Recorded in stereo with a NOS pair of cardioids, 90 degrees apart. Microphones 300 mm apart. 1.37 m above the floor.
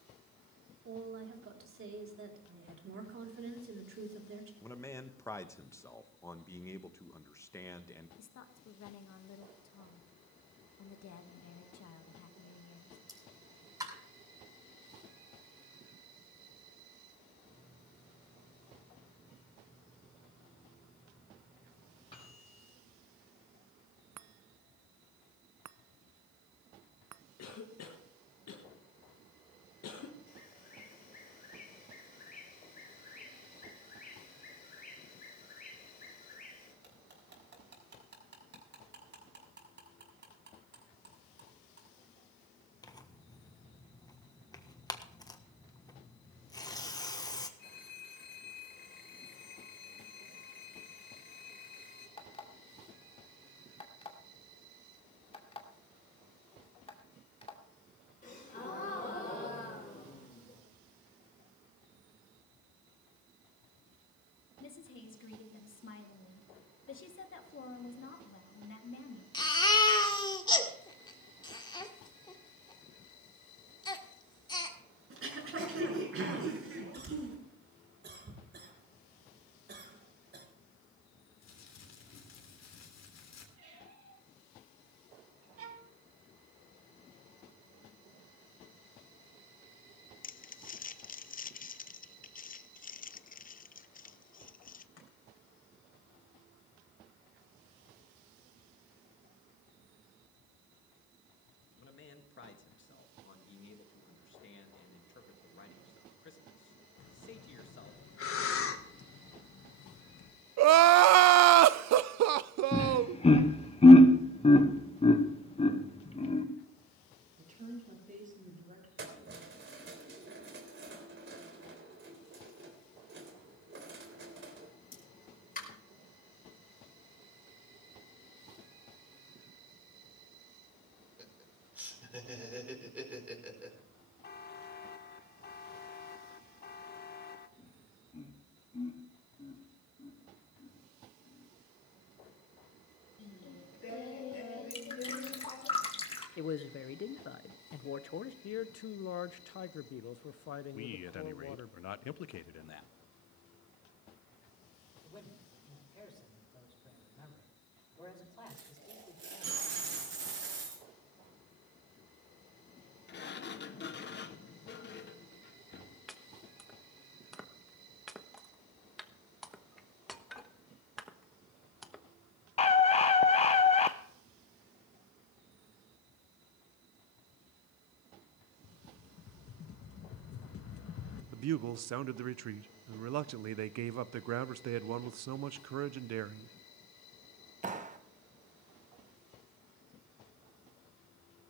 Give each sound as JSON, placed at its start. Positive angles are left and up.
{"t": 0.8, "sound": "a woman speaking", "azimuth_deg": -45, "distance_m": 4.0}
{"t": 4.6, "sound": "a man speaking", "azimuth_deg": 10, "distance_m": 1.2}
{"t": 8.2, "sound": "a woman speaking", "azimuth_deg": 65, "distance_m": 2.0}
{"t": 13.1, "sound": "a pop", "azimuth_deg": -10, "distance_m": 7.0}
{"t": 17.5, "sound": "a microwave", "azimuth_deg": 20, "distance_m": 6.0}
{"t": 24.2, "sound": "a chime", "azimuth_deg": -65, "distance_m": 0.6}
{"t": 27.4, "sound": "a cough", "azimuth_deg": 65, "distance_m": 1.8}
{"t": 30.3, "sound": "a bird", "azimuth_deg": 30, "distance_m": 3.0}
{"t": 36.8, "sound": "cutlery clinking", "azimuth_deg": -40, "distance_m": 7.0}
{"t": 42.8, "sound": "tearing paper", "azimuth_deg": 15, "distance_m": 1.4}
{"t": 47.6, "sound": "a phone ringing", "azimuth_deg": 35, "distance_m": 4.5}
{"t": 52.2, "sound": "an alarm clock", "azimuth_deg": 20, "distance_m": 2.5}
{"t": 58.2, "sound": "a gasp", "azimuth_deg": 25, "distance_m": 5.5}
{"t": 64.6, "sound": "a woman speaking", "azimuth_deg": 45, "distance_m": 3.0}
{"t": 69.3, "sound": "a baby crying", "azimuth_deg": 15, "distance_m": 2.0}
{"t": 75.1, "sound": "throat clearing", "azimuth_deg": -50, "distance_m": 7.0}
{"t": 76.9, "sound": "a cough", "azimuth_deg": -35, "distance_m": 5.0}
{"t": 81.4, "sound": "crumpling", "azimuth_deg": 65, "distance_m": 3.5}
{"t": 83.5, "sound": "a squeak", "azimuth_deg": -65, "distance_m": 8.5}
{"t": 85.6, "sound": "a violin", "azimuth_deg": -55, "distance_m": 1.5}
{"t": 90.2, "sound": "crumpling", "azimuth_deg": 30, "distance_m": 0.6}
{"t": 95.0, "sound": "chopping", "azimuth_deg": 60, "distance_m": 4.0}
{"t": 101.8, "sound": "a man speaking", "azimuth_deg": 45, "distance_m": 2.5}
{"t": 107.0, "sound": "breathing", "azimuth_deg": 50, "distance_m": 1.7}
{"t": 110.6, "sound": "crying", "azimuth_deg": -65, "distance_m": 0.6}
{"t": 112.7, "sound": "laughter", "azimuth_deg": 20, "distance_m": 1.9}
{"t": 117.4, "sound": "a woman speaking", "azimuth_deg": -25, "distance_m": 6.5}
{"t": 119.0, "sound": "keys jangling", "azimuth_deg": -45, "distance_m": 3.5}
{"t": 124.9, "sound": "a pop", "azimuth_deg": 30, "distance_m": 5.0}
{"t": 131.2, "sound": "laughter", "azimuth_deg": -5, "distance_m": 4.5}
{"t": 134.2, "sound": "a buzzer", "azimuth_deg": 35, "distance_m": 0.9}
{"t": 137.6, "sound": "laughter", "azimuth_deg": 20, "distance_m": 3.5}
{"t": 143.2, "sound": "singing", "azimuth_deg": 50, "distance_m": 2.5}
{"t": 144.7, "sound": "dripping", "azimuth_deg": 20, "distance_m": 2.5}
{"t": 146.4, "sound": "a man speaking", "azimuth_deg": 45, "distance_m": 0.9}
{"t": 148.4, "sound": "a man speaking", "azimuth_deg": 60, "distance_m": 0.6}
{"t": 150.7, "sound": "a man speaking", "azimuth_deg": 70, "distance_m": 0.6}
{"t": 155.0, "sound": "a man speaking", "azimuth_deg": 15, "distance_m": 7.0}
{"t": 158.5, "sound": "a dropped coin", "azimuth_deg": -60, "distance_m": 7.0}
{"t": 163.1, "sound": "a sliding door", "azimuth_deg": 40, "distance_m": 1.0}
{"t": 166.1, "sound": "chopping", "azimuth_deg": 0, "distance_m": 1.2}
{"t": 172.6, "sound": "a scream", "azimuth_deg": 25, "distance_m": 0.5}
{"t": 178.6, "sound": "a rattle", "azimuth_deg": 55, "distance_m": 1.1}
{"t": 181.3, "sound": "a man speaking", "azimuth_deg": -65, "distance_m": 0.6}
{"t": 187.6, "sound": "a clap", "azimuth_deg": -25, "distance_m": 1.2}